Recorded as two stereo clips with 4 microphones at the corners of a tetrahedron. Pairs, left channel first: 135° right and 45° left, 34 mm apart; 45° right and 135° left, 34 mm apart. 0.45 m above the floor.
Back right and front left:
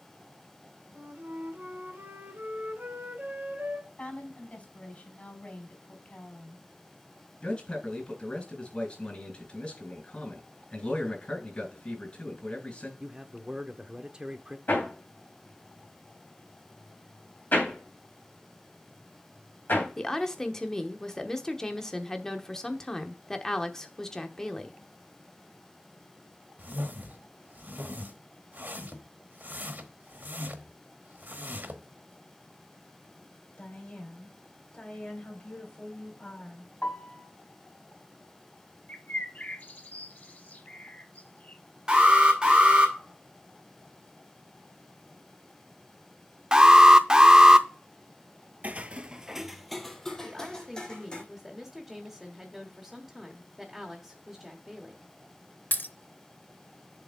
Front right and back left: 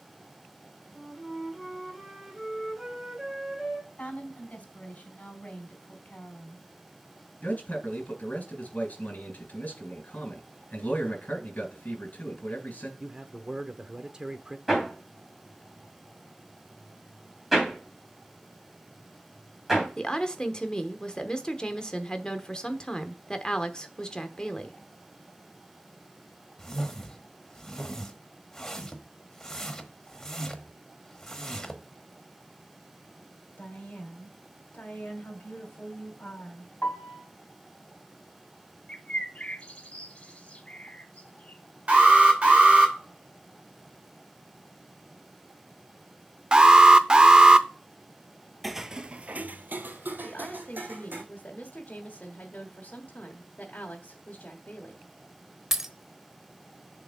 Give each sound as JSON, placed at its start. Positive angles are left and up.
{"t": 0.9, "sound": "a flute", "azimuth_deg": 45, "distance_m": 1.9}
{"t": 4.0, "sound": "a woman speaking", "azimuth_deg": -90, "distance_m": 3.5}
{"t": 7.4, "sound": "a man speaking", "azimuth_deg": -80, "distance_m": 3.0}
{"t": 13.0, "sound": "a man speaking", "azimuth_deg": 95, "distance_m": 0.8}
{"t": 14.7, "sound": "hammering", "azimuth_deg": -140, "distance_m": 2.5}
{"t": 20.0, "sound": "a woman speaking", "azimuth_deg": -80, "distance_m": 0.9}
{"t": 26.6, "sound": "a whoosh", "azimuth_deg": 30, "distance_m": 1.1}
{"t": 33.6, "sound": "a woman speaking", "azimuth_deg": -90, "distance_m": 3.0}
{"t": 36.8, "sound": "a piano", "azimuth_deg": -85, "distance_m": 3.5}
{"t": 38.9, "sound": "a bird", "azimuth_deg": -95, "distance_m": 1.2}
{"t": 41.9, "sound": "an alarm", "azimuth_deg": 105, "distance_m": 2.5}
{"t": 46.5, "sound": "an alarm", "azimuth_deg": 100, "distance_m": 0.6}
{"t": 48.6, "sound": "footsteps", "azimuth_deg": 45, "distance_m": 0.6}
{"t": 50.2, "sound": "a woman speaking", "azimuth_deg": -45, "distance_m": 1.2}
{"t": 55.7, "sound": "breaking glass", "azimuth_deg": -145, "distance_m": 0.7}